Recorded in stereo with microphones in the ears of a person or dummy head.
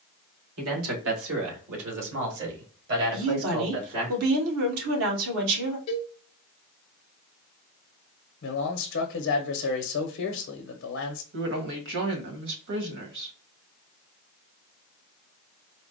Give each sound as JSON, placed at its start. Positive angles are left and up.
{"t": 0.6, "sound": "a man speaking", "side_deg": -85, "distance_m": 1.6}
{"t": 3.1, "sound": "a woman speaking", "side_deg": -80, "distance_m": 1.5}
{"t": 5.9, "sound": "a cowbell", "side_deg": 30, "distance_m": 0.5}
{"t": 8.4, "sound": "a man speaking", "side_deg": 50, "distance_m": 0.7}
{"t": 11.3, "sound": "a woman speaking", "side_deg": -60, "distance_m": 1.2}